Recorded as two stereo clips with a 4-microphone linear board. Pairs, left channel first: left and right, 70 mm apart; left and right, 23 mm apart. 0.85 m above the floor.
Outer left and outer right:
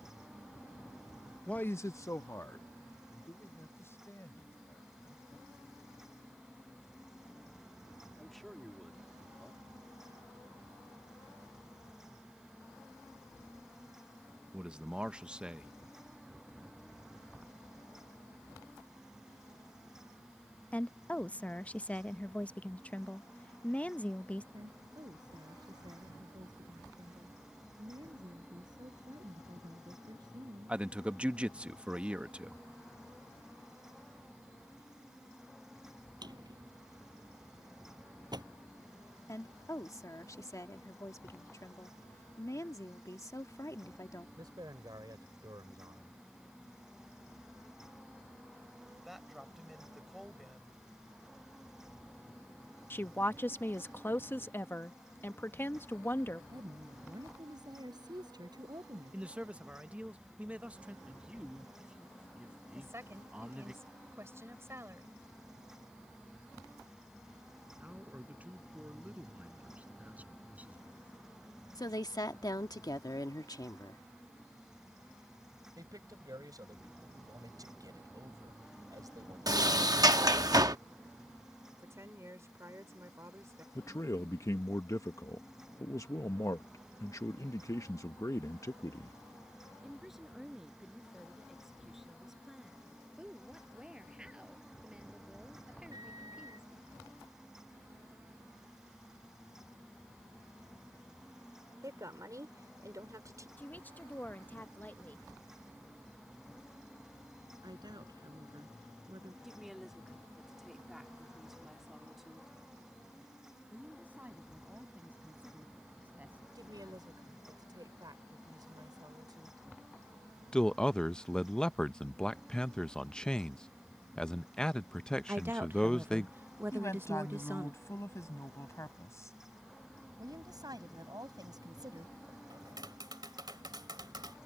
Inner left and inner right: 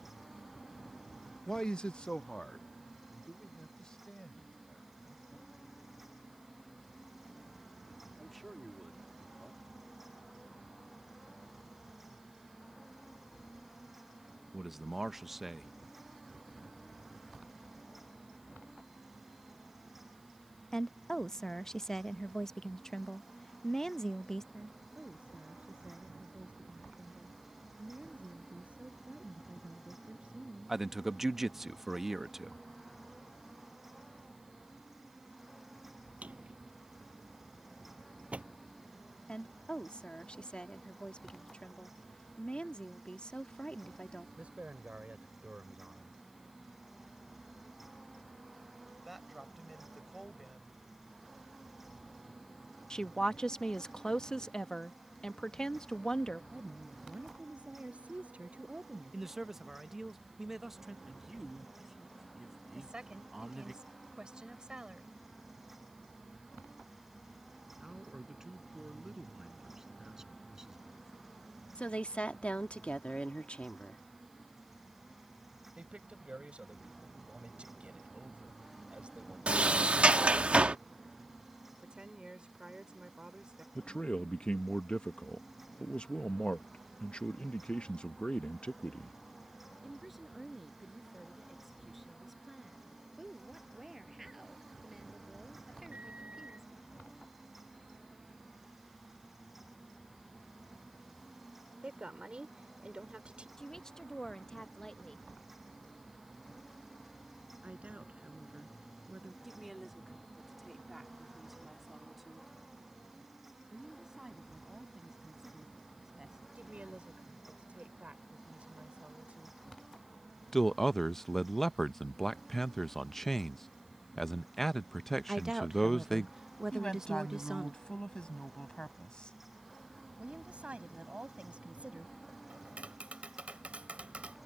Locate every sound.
1.5 s a man speaking: 10° left (ahead or behind); by 5.2 s 35° left (ahead or behind)
8.2 s a man speaking: centre (ahead or behind)
14.5 s a man speaking: 15° right (ahead or behind)
20.7 s a woman speaking: 20° left (ahead or behind)
24.5 s a woman speaking: 80° right
30.7 s a man speaking: 15° right (ahead or behind)
36.2 s a drawer: 85° right
39.3 s a woman speaking: 50° left (ahead or behind)
44.4 s a man speaking: 75° right (ahead or behind)
49.0 s a man speaking: 5° right (ahead or behind)
52.9 s a woman speaking: 30° left (ahead or behind)
56.5 s a woman speaking: 80° right
59.1 s a man speaking: 20° right (ahead or behind)
61.1 s a man speaking: 15° right (ahead or behind)
62.7 s a woman speaking: 40° right (ahead or behind)
67.8 s a man speaking: 20° right (ahead or behind)
71.8 s a woman speaking: 65° left (ahead or behind)
75.8 s a man speaking: 60° right (ahead or behind)
79.5 s a sliding door: 65° right (ahead or behind)
81.8 s a woman speaking: 45° right (ahead or behind)
83.8 s a man speaking: 50° left (ahead or behind)
89.8 s a woman speaking: 5° right (ahead or behind)
93.2 s a woman speaking: 15° right (ahead or behind)
95.9 s a microwave: 70° right (ahead or behind)
101.8 s a woman speaking: 55° right (ahead or behind)
103.6 s a woman speaking: 25° left (ahead or behind)
107.6 s a woman speaking: 75° right (ahead or behind)
109.4 s a woman speaking: 5° right (ahead or behind)
113.7 s a woman speaking: 25° right (ahead or behind)
116.5 s a woman speaking: 70° right (ahead or behind)
120.5 s a man speaking: 10° left (ahead or behind)
125.3 s a woman speaking: 30° right (ahead or behind)
126.7 s a woman speaking: 40° left (ahead or behind)
130.2 s a woman speaking: 70° right (ahead or behind)
132.5 s tapping: 85° right